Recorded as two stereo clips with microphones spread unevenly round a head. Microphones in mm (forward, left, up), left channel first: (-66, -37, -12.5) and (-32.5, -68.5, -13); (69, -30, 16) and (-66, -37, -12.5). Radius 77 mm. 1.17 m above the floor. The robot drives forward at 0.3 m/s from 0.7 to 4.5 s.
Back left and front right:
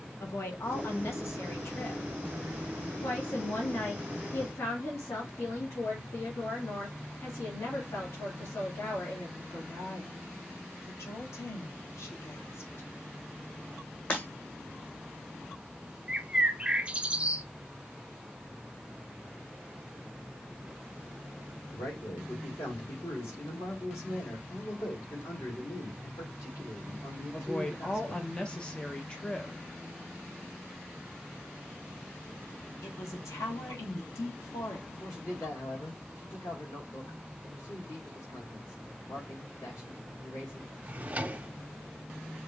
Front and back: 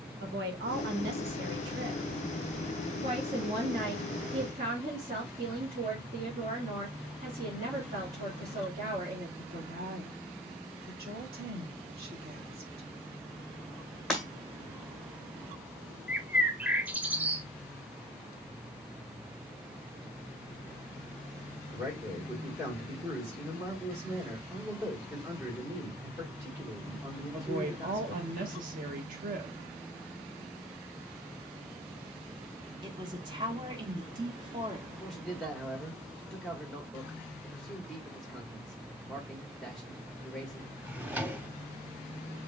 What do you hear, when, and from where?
0.2 s a woman speaking: 155° left, 0.9 m; by 2.0 s 160° left, 1.3 m
3.0 s a woman speaking: 130° left, 1.8 m; by 9.3 s 140° left, 2 m
9.4 s a woman speaking: 150° left, 2 m
14.1 s breaking glass: 80° left, 1.2 m
16.1 s a bird: 105° right, 0.8 m
21.7 s a man speaking: 110° left, 3.5 m
27.3 s a woman speaking: 155° right, 0.8 m
32.8 s a man speaking: 125° left, 1.3 m
34.9 s a man speaking: 95° left, 1.5 m
40.8 s a drawer: 90° right, 1.0 m